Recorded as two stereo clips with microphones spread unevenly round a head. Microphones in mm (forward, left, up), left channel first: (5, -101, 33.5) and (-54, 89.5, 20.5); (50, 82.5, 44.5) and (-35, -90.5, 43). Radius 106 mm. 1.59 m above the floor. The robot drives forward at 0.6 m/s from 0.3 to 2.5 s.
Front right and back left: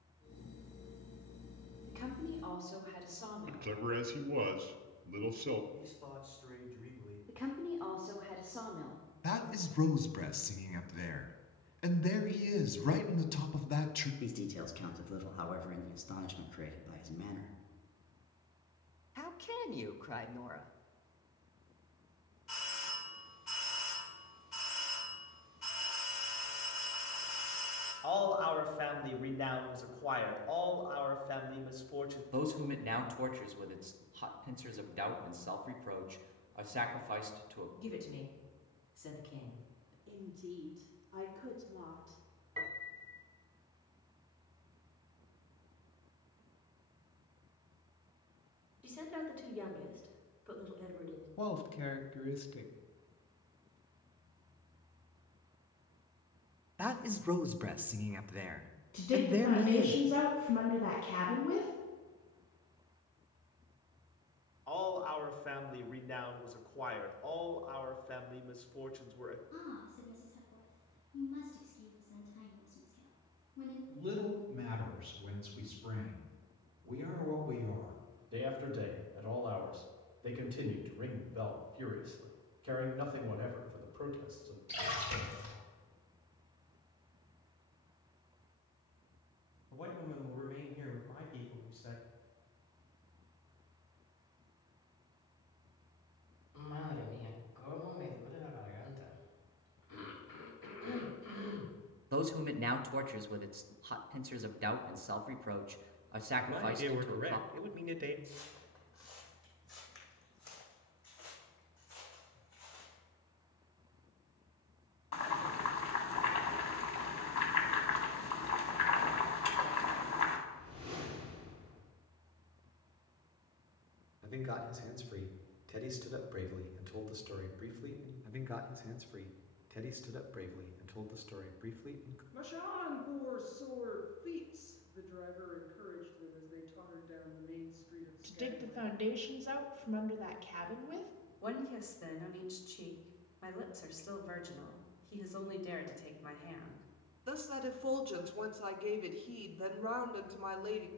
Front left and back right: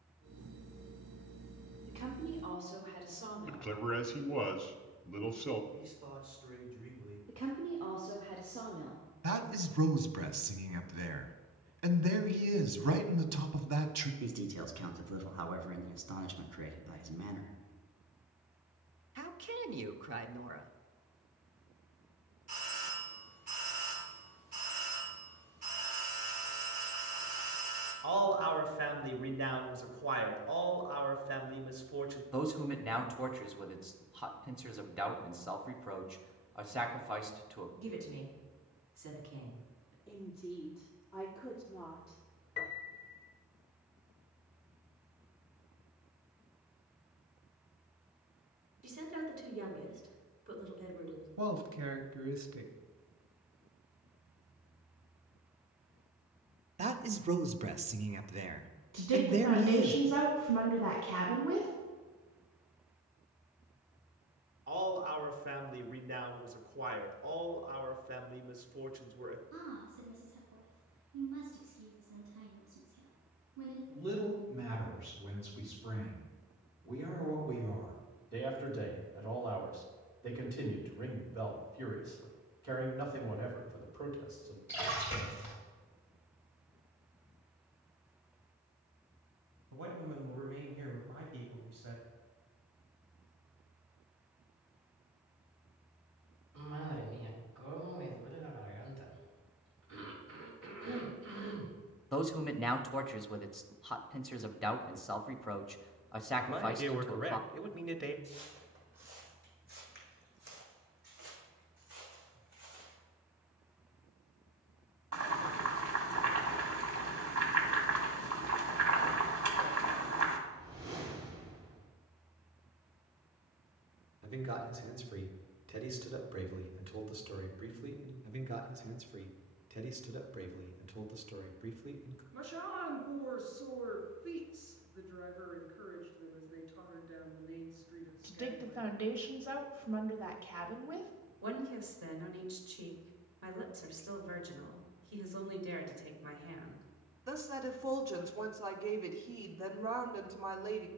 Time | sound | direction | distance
1.9 | a woman speaking | 175° right | 3 m
3.5 | a man speaking | 150° left | 0.7 m
5.7 | a man speaking | 170° right | 3.5 m
7.3 | a woman speaking | 170° right | 0.9 m
9.2 | a man speaking | 110° right | 0.8 m
14.2 | a man speaking | 120° right | 1.2 m
19.1 | a woman speaking | 145° right | 0.6 m
22.5 | a doorbell | 165° right | 2.5 m
28.0 | a man speaking | 145° right | 1.5 m
32.3 | a man speaking | 155° left | 0.8 m
37.8 | a woman speaking | 140° right | 3.5 m
40.1 | a woman speaking | 140° left | 3 m
42.6 | a piano | 60° left | 0.6 m
48.8 | a woman speaking | 170° right | 3 m
51.4 | a man speaking | 125° right | 0.9 m
56.8 | a man speaking | 170° right | 0.6 m
58.9 | a woman speaking | 125° right | 1.5 m
64.7 | a man speaking | 160° right | 1.2 m
69.5 | a woman speaking | 130° right | 2.5 m
73.9 | a man speaking | 170° left | 2.5 m
78.3 | a man speaking | 170° left | 3 m
84.7 | a splash | 165° left | 2.5 m
89.7 | a man speaking | 135° right | 1.5 m
96.5 | a cough | 145° right | 4 m
102.1 | a man speaking | 150° left | 0.7 m
106.4 | a man speaking | 155° left | 0.7 m
108.2 | footsteps | 175° right | 2.5 m
115.1 | boiling | 130° right | 1.7 m
120.5 | a whoosh | 170° left | 1.1 m
124.2 | a man speaking | straight behind | 1.5 m
128.2 | a man speaking | 170° right | 1.1 m
132.3 | a woman speaking | 130° right | 3 m
138.2 | a woman speaking | 165° left | 1.1 m
141.4 | a woman speaking | 150° right | 1.7 m
147.3 | a woman speaking | 170° left | 0.8 m